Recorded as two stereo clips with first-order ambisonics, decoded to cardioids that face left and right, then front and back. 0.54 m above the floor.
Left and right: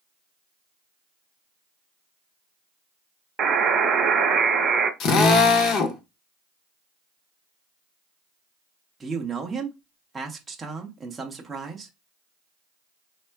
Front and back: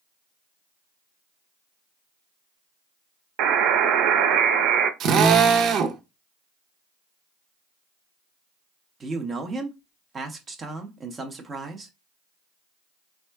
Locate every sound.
3.4 s a buzzer: 155° right, 0.8 m
5.0 s a drill: 130° left, 0.6 m
9.0 s a man speaking: 150° right, 0.6 m